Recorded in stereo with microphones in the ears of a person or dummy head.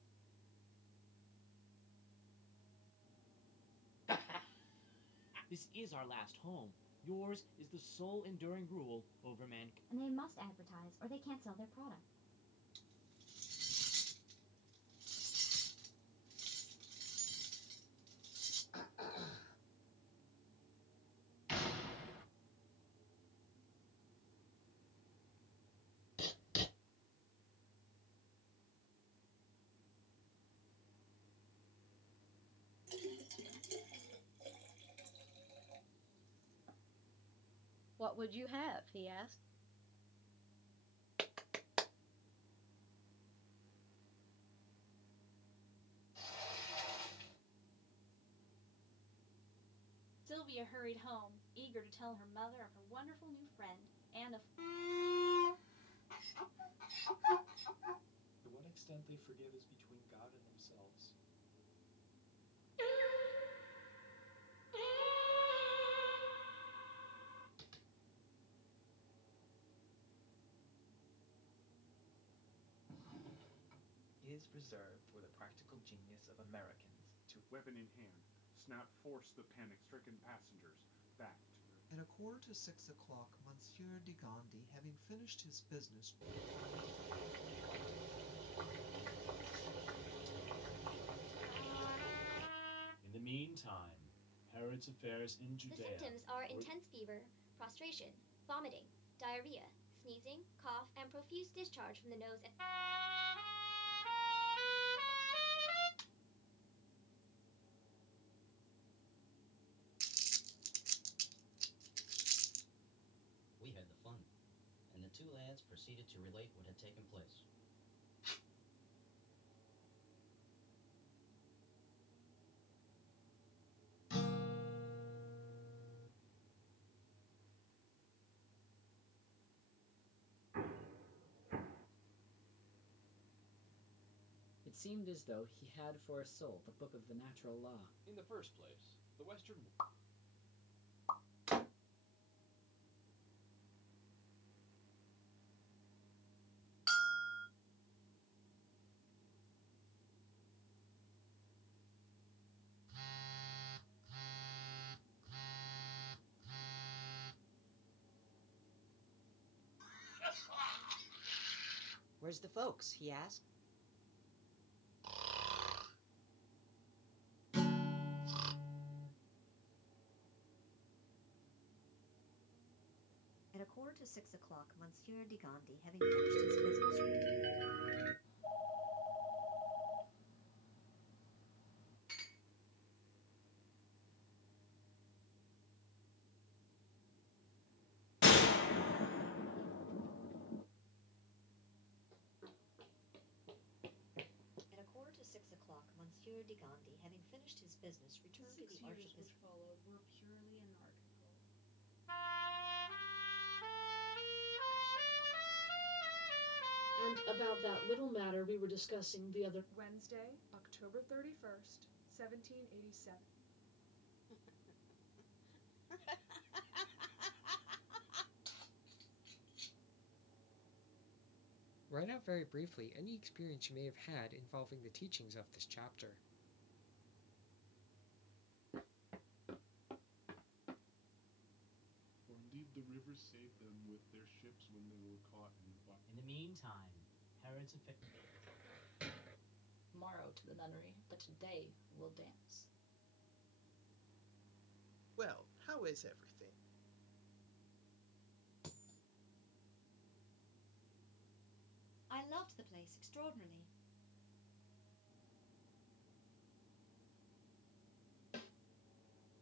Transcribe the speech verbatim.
This is our last home. Yours is the sole enduring rule over mankind. And they must advertise, or they can't sell their product. What would you have? He asked. Sylvia hurried home, eager to tell her mother of her wonderful new friend, and of... To what extent they forgive is between God and themselves. Is reserved for the practical genius of Americans to... Weapon in hand, Snap forced the panic-stricken passengers back to their... At a quarter to six o'clock, Monsieur de Gondi, having finished his business... In the meantime, Herod's affairs in Judea... The symptoms are intense fever, prostration, vomiting, diarrhea, sneezing, cough, and profuse discharge from the nose and... We had the fun, and the two lads proceeded to relate what had taken place. It seemed as though he had for a soul the book of the natural law. In the first place, the Western... Where's the folks? He asked. At a quarter to six o'clock, Monsieur de Gondi, having finished his business... At a quarter to six o'clock, Monsieur de Gondi, having finished his business, returned to the Archbishop... The six years which followed were purely anarchical. And about that little matter we were discussing the other... Wednesday, October thirty-first, seventeen eighty-seven. Write out very briefly any experience you may have had involving the teachings of this chapter. For indeed the river saved them with their ships when they were caught in the fire. In the meantime, Herod's affair... Tomorrow to the nunnery, but today we'll dance. Well, how is everything? I loved the place extraordinarily.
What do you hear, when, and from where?
4.1 s laughter: 15° left (ahead or behind), 0.6 m; by 5.4 s 5° left (ahead or behind), 2 m
5.5 s a man speaking: 35° left (ahead or behind), 0.6 m
9.9 s a woman speaking: 15° left (ahead or behind), 1.1 m
12.8 s cutlery clinking: 30° right (ahead or behind), 0.5 m
18.7 s throat clearing: 40° left (ahead or behind), 2 m
21.5 s an explosion: centre (ahead or behind), 3 m
26.2 s writing: 40° left (ahead or behind), 2 m
32.9 s a splash: 40° right (ahead or behind), 1.2 m
38.0 s a woman speaking: 15° right (ahead or behind), 0.7 m
41.2 s a clap: 5° right (ahead or behind), 0.5 m
46.1 s a sliding door: 15° left (ahead or behind), 3 m
50.3 s a woman speaking: 20° left (ahead or behind), 2.5 m
54.6 s a shout: 45° left (ahead or behind), 1.2 m
58.4 s a man speaking: 25° left (ahead or behind), 3 m
62.8 s singing: 25° left (ahead or behind), 1.8 m
67.6 s tapping: 25° right (ahead or behind), 1.9 m
72.9 s a drawer: centre (ahead or behind), 2.5 m
74.2 s a man speaking: 5° left (ahead or behind), 2.5 m
77.5 s a man speaking: 5° left (ahead or behind), 1.2 m
81.9 s a woman speaking: 70° left (ahead or behind), 1.3 m
86.2 s boiling: 30° right (ahead or behind), 1.0 m
91.5 s a trumpet: 35° left (ahead or behind), 1.6 m
93.0 s a man speaking: 30° left (ahead or behind), 1.9 m
95.7 s a woman speaking: 5° right (ahead or behind), 1.4 m
102.6 s a trumpet: 5° right (ahead or behind), 1.9 m
106.0 s a ringtone: 20° left (ahead or behind), 3.5 m
110.0 s crumpling: 55° right (ahead or behind), 0.7 m
113.6 s a man speaking: 30° left (ahead or behind), 3.5 m
118.2 s tape being pulled: 40° left (ahead or behind), 2 m
124.1 s a guitar: 55° left (ahead or behind), 1.5 m
130.5 s an explosion: 45° right (ahead or behind), 0.7 m
134.7 s a man speaking: 35° left (ahead or behind), 0.7 m
138.1 s a man speaking: 5° right (ahead or behind), 3.5 m
139.8 s a pop: 65° left (ahead or behind), 0.9 m
141.5 s a door slam: 10° right (ahead or behind), 1.0 m
146.9 s a bell: centre (ahead or behind), 2.5 m
152.9 s a phone buzzing: 50° right (ahead or behind), 0.6 m
159.8 s a cough: 45° left (ahead or behind), 1.9 m
162.2 s a man speaking: 20° right (ahead or behind), 0.8 m
165.0 s snoring: 40° right (ahead or behind), 0.8 m
167.5 s a guitar: 10° right (ahead or behind), 2.5 m
173.5 s a woman speaking: 45° left (ahead or behind), 0.8 m
176.0 s a piano: 35° right (ahead or behind), 0.8 m
178.2 s a phone ringing: 35° left (ahead or behind), 0.7 m
182.1 s a clink: centre (ahead or behind), 3.5 m
188.2 s a gunshot: 55° left (ahead or behind), 0.6 m
192.1 s running footsteps: 10° right (ahead or behind), 2.5 m; by 194.6 s 25° right (ahead or behind), 1.6 m
194.7 s a woman speaking: 5° right (ahead or behind), 3.5 m
198.4 s a woman speaking: 35° left (ahead or behind), 2.5 m
202.1 s a trumpet: 15° left (ahead or behind), 3.5 m
207.0 s a woman speaking: 25° left (ahead or behind), 3.5 m
209.7 s a woman speaking: 60° right (ahead or behind), 0.7 m
214.3 s laughter: 30° left (ahead or behind), 0.7 m
218.4 s keys jangling: 25° left (ahead or behind), 1.2 m
221.9 s a man speaking: 50° left (ahead or behind), 0.6 m
228.7 s footsteps: 25° right (ahead or behind), 1.6 m; by 230.8 s 25° left (ahead or behind), 1.6 m
232.3 s a man speaking: 10° right (ahead or behind), 2 m
236.1 s a man speaking: 15° left (ahead or behind), 3.5 m
238.0 s a cupboard door: 10° right (ahead or behind), 0.5 m
239.9 s a woman speaking: 25° left (ahead or behind), 2.5 m
245.2 s a woman speaking: 80° right, 0.6 m
248.6 s a dropped coin: 5° left (ahead or behind), 0.9 m
252.1 s a woman speaking: 40° left (ahead or behind), 1.1 m
258.3 s a snare drum: 40° left (ahead or behind), 1.9 m